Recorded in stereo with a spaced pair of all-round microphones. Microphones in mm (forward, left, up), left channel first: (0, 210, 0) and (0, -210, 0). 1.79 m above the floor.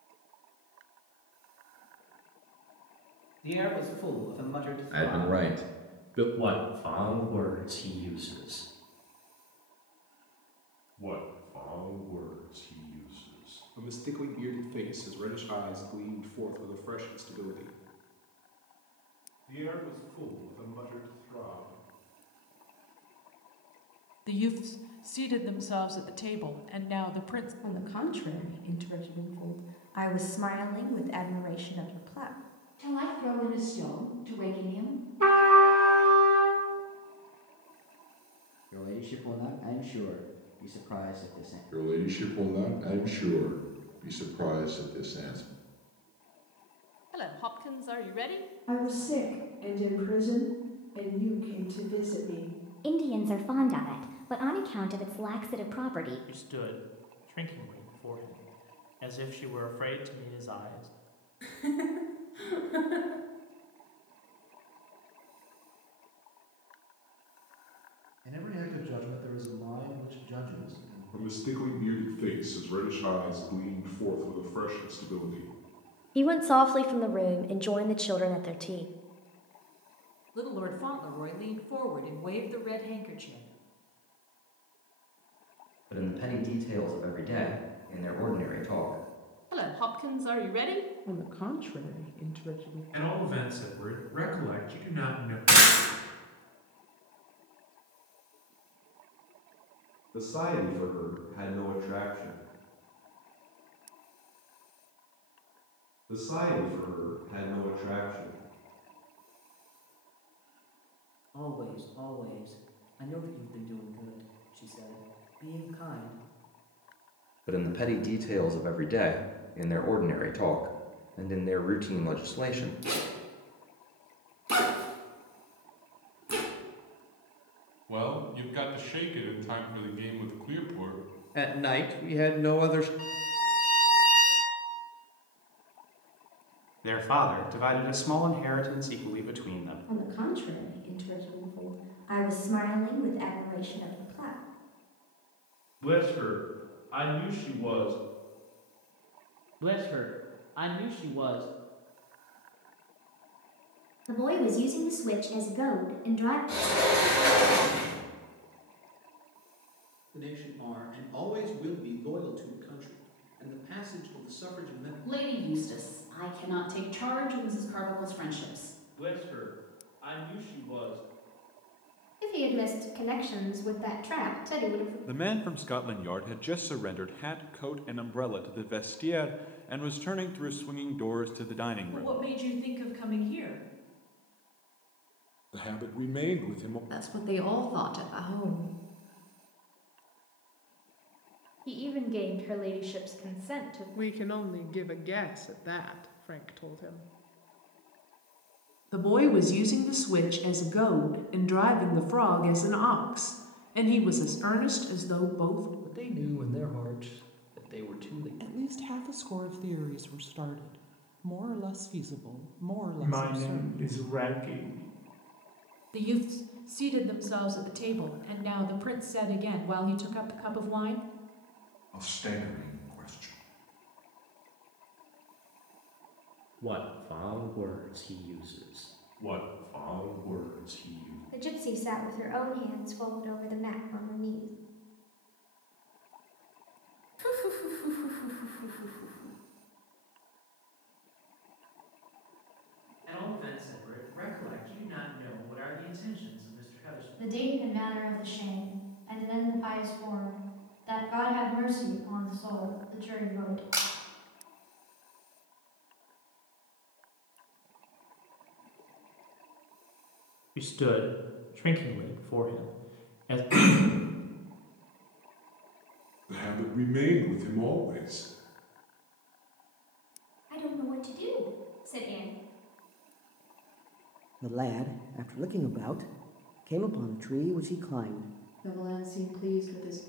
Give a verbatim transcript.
The air was full of a muttered thought. I had been right. But what foul words he uses. What foul words he uses. A mystically bearded face, his reddish eyes gleamed forth with a fresh instability. The air was full of a muttered throb. The youths seated themselves at the table, and now the prince... On the contrary, interrupted Wingfold, I was smiling with admiration at your plan. Shall I throw in a stone to waken him? Your ladyship will not, I am sure, be surprised at this answer. Your ladyship will not, I am sure, be surprised at this answer. Hello, Hopkins, are you ready? I was sick and in prison, and you came to visit me. Indians are fond of it, but on account of its laxative property... She stood, shrinkingly before him, as if she were afraid to meet his eyes. In every act of judgment there is a mind which judges. A mystically bearded face, his reddish eyes gleamed forth with a fresh instability. He went softly from the room and joined the children at their tea. Little Lord Fauntleroy leaned forward and waved the red handkerchief. But in the petty details of every day, in their ordinary talk... Hello, Hopkins, are you ready? On the contrary, interrupted me. At all events, Edward, recollect you do not know... Society for her had no attraction. Society for her had no attraction. Always, always. I know that you've been doing good, she said, being kind. But in the petty details of every day, in their ordinary talk, and in their routine legislation. Well, you've got to shake it in time for the game with Clearport. At night, we had no other... Their father divided a small inheritance equally between them. On the contrary, interrupted Wingfold, I was smiling with admiration at the plan. Bless her, I knew she was. Bless her, I knew she was. The boy was using the switch as a goad and driving. The nation are and always will be loyal to a country, and the passage of the suffrage amendment. Lady Eustace, I cannot take charge of Missus Carbuncle's friendships. Bless her, I knew she was. If he had missed connections with that trap, Teddy would have... The man from Scotland Yard had just surrendered hat, coat, and umbrella to the vestiaire and was turning through swinging doors to the dining room. What made you think of coming here? The habit we made with him. That's what they all thought at home. He even gained her ladyship's consent to... We can only give a guess at that, Frank told him. The boy was using the switch as a goad and driving the frog as an ox, and he was as earnest as though both... But they knew in their hearts that they were too late. At least half a score of theories were started, more or less feasible, more or less My absurd. name is Ranking. The youths seated themselves at the table, and now the prince said again, while he took up the cup of wine, A staggering question. What foul words he uses. What foul words he uses. The gypsy sat with her own hands folded over the mat on her knees. At all events, Edward, recollect you do not know what are the intentions of Mister Heatherstone. The date and manner of the shame, and then the pious form, that God have mercy upon the soul, the jury wrote. She stood shrinkingly before him, as the habit remained with him always. I don't know what to do, said Anne. The lad, after looking about, came upon a tree which he climbed. The lad seemed pleased with his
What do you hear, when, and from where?
3.4 s a man speaking: 65° left (ahead or behind), 2 m
4.9 s a man speaking: 30° right (ahead or behind), 0.6 m
6.3 s a man speaking: 40° left (ahead or behind), 4 m
11.0 s a man speaking: 55° left (ahead or behind), 4.5 m
13.8 s a man speaking: 50° right (ahead or behind), 1.3 m
19.5 s a man speaking: 55° left (ahead or behind), 4.5 m
24.3 s a woman speaking: 60° left (ahead or behind), 0.7 m
27.6 s a woman speaking: 60° left (ahead or behind), 1.0 m
32.8 s a woman speaking: 45° left (ahead or behind), 2 m
35.2 s a trumpet: 45° right (ahead or behind), 2 m
38.7 s a man speaking: 50° left (ahead or behind), 0.8 m
41.7 s a man speaking: 25° right (ahead or behind), 1.5 m
47.1 s a woman speaking: 65° left (ahead or behind), 0.6 m
48.7 s a woman speaking: 15° left (ahead or behind), 3 m
52.8 s a woman speaking: centre (ahead or behind), 0.6 m
56.3 s a man speaking: 55° left (ahead or behind), 0.9 m
61.4 s laughter: 25° left (ahead or behind), 1.4 m
68.2 s a man speaking: 65° right (ahead or behind), 1.0 m
71.1 s a man speaking: 45° left (ahead or behind), 1.2 m
76.2 s a woman speaking: centre (ahead or behind), 0.7 m
80.3 s a woman speaking: 35° left (ahead or behind), 1.2 m
85.9 s a man speaking: 40° left (ahead or behind), 2.5 m
89.5 s a woman speaking: 45° right (ahead or behind), 0.8 m
91.1 s a woman speaking: 5° left (ahead or behind), 0.6 m
92.9 s a man speaking: 50° left (ahead or behind), 3 m
95.5 s breaking glass: 70° right (ahead or behind), 3 m
100.1 s a man speaking: 35° left (ahead or behind), 2.5 m
106.1 s a man speaking: 55° right (ahead or behind), 4 m
111.3 s a man speaking: 30° left (ahead or behind), 1.6 m
117.5 s a man speaking: 20° left (ahead or behind), 0.8 m
122.8 s a zipper: 40° right (ahead or behind), 1.4 m
127.9 s a man speaking: 70° right (ahead or behind), 1.2 m
131.3 s a man speaking: 25° left (ahead or behind), 0.7 m
133.0 s a violin: 20° left (ahead or behind), 1.5 m
136.8 s a man speaking: 55° left (ahead or behind), 1.1 m
139.9 s a woman speaking: 55° left (ahead or behind), 3 m
145.8 s a man speaking: 75° left (ahead or behind), 3 m
149.6 s a man speaking: 50° right (ahead or behind), 0.6 m
154.1 s a woman speaking: 35° left (ahead or behind), 1.6 m
156.5 s a sliding door: 65° left (ahead or behind), 2.5 m
160.1 s a man speaking: 30° right (ahead or behind), 2.5 m
165.0 s a woman speaking: 65° left (ahead or behind), 4 m
169.0 s a man speaking: 70° left (ahead or behind), 3 m
172.2 s a woman speaking: 70° left (ahead or behind), 2 m
175.1 s a man speaking: 5° left (ahead or behind), 0.5 m
181.9 s a woman speaking: 60° left (ahead or behind), 2 m
185.5 s a man speaking: 10° left (ahead or behind), 0.6 m
186.9 s a woman speaking: 35° left (ahead or behind), 1.0 m
191.7 s a woman speaking: centre (ahead or behind), 1.0 m
193.9 s a woman speaking: 30° left (ahead or behind), 0.5 m
198.9 s a woman speaking: 40° left (ahead or behind), 0.9 m
205.8 s a man speaking: centre (ahead or behind), 1.6 m
208.4 s a woman speaking: 15° right (ahead or behind), 0.5 m
213.0 s a woman speaking: 5° left (ahead or behind), 1.5 m
215.9 s a woman speaking: 40° right (ahead or behind), 0.9 m
221.9 s a man speaking: 70° left (ahead or behind), 2 m
226.6 s a man speaking: 25° right (ahead or behind), 0.7 m
229.2 s a man speaking: 75° left (ahead or behind), 2 m
231.3 s a woman speaking: 60° left (ahead or behind), 1.5 m
237.2 s laughter: 70° left (ahead or behind), 1.0 m
243.1 s a man speaking: 80° right, 3.5 m
247.2 s a woman speaking: 85° right, 4 m
253.7 s a camera shutter: 10° right (ahead or behind), 4 m
260.6 s a man speaking: 50° left (ahead or behind), 0.8 m
263.5 s throat clearing: 60° left (ahead or behind), 2.5 m
266.3 s a man speaking: 55° right (ahead or behind), 1.5 m
270.5 s a woman speaking: 60° left (ahead or behind), 3 m
274.4 s a man speaking: 5° right (ahead or behind), 0.5 m
278.6 s a woman speaking: 35° left (ahead or behind), 1.7 m